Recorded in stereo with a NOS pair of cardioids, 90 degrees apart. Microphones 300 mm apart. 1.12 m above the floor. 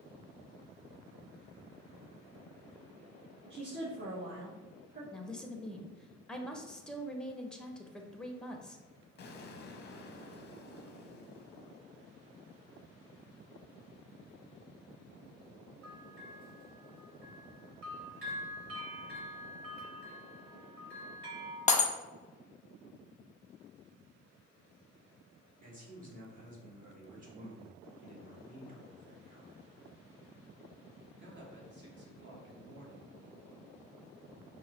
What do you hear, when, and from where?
3.5 s a woman speaking: 40° right, 1.1 m; by 5.0 s 25° right, 1.9 m
5.1 s a woman speaking: straight ahead, 0.8 m
9.2 s an explosion: 35° left, 0.7 m
15.8 s a bell: 45° right, 1.9 m
21.7 s breaking glass: 25° left, 0.8 m
25.6 s a man speaking: 25° right, 2.0 m
31.2 s a man speaking: 40° right, 1.5 m